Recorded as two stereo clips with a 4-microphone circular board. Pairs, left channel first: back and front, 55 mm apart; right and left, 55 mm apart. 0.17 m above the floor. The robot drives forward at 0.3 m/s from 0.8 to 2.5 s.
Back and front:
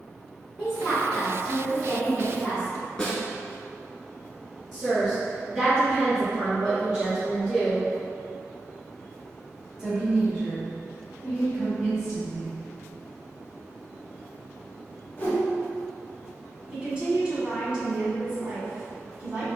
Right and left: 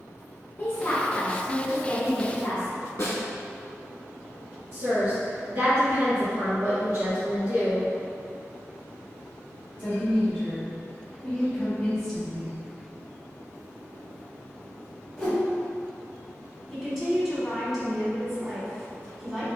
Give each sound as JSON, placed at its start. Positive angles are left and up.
{"t": 0.6, "sound": "a woman speaking", "azimuth_deg": -95, "distance_m": 1.3}
{"t": 3.0, "sound": "a snare drum", "azimuth_deg": -105, "distance_m": 1.0}
{"t": 4.7, "sound": "a woman speaking", "azimuth_deg": 80, "distance_m": 1.9}
{"t": 9.8, "sound": "a woman speaking", "azimuth_deg": -40, "distance_m": 1.3}
{"t": 15.2, "sound": "a whoosh", "azimuth_deg": -170, "distance_m": 1.7}
{"t": 16.7, "sound": "a woman speaking", "azimuth_deg": 5, "distance_m": 1.2}